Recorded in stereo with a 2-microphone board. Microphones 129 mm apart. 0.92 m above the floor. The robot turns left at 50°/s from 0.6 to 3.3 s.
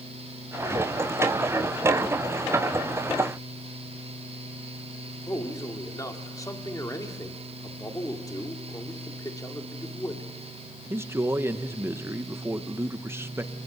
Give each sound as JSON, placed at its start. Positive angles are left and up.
{"t": 5.3, "sound": "a man speaking", "side_deg": 25, "distance_m": 2.5}
{"t": 10.9, "sound": "a man speaking", "side_deg": -20, "distance_m": 0.9}